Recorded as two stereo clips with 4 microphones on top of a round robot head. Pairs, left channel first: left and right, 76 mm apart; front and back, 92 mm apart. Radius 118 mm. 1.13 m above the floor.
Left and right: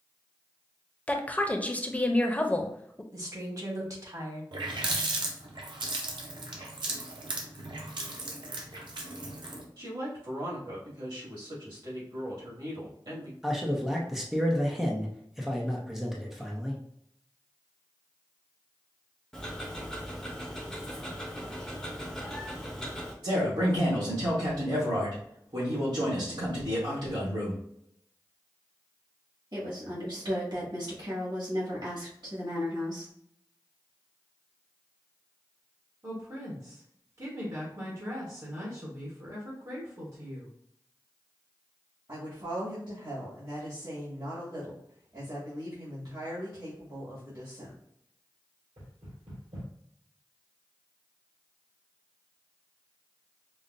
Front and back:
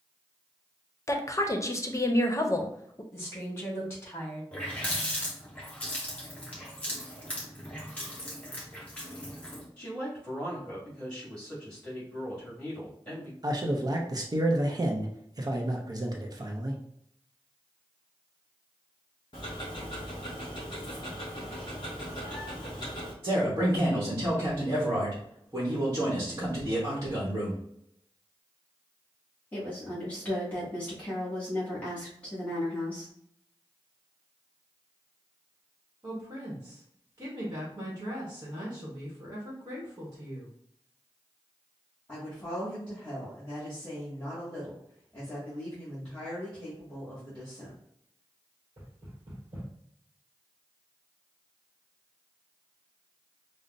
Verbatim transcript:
That cottage used to be a mere hovel. The stranger looked tired. She liked Veronica because she was such a steady girl at her needle, and be- I should have lacked the spirit of a hen if I had not presented it finally. Sarah, bring candles and tell Captain Everard when he will join us to come to the octagon room. It was understood that Mister Carroll was never asked to the manor house. Oh, Prince, give me back my dress, and I shall be forever grateful to you. I would follow him to hell, and that is saying not a little, as I believe him entirely capable of the descent.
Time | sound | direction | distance
1.1 | a woman speaking | 30° left | 0.7 m
3.1 | a woman speaking | 60° right | 1.4 m
4.5 | a running tap | 75° right | 0.6 m
9.8 | a woman speaking | 75° right | 2 m
13.4 | a man speaking | 175° right | 0.7 m
19.3 | ticking | 10° left | 0.6 m
23.2 | a man speaking | 115° right | 1.2 m
29.5 | a woman speaking | 75° right | 1.8 m
36.0 | a woman speaking | 125° right | 1.2 m
42.1 | a woman speaking | 75° right | 1.7 m
48.8 | knocking | 120° right | 1.2 m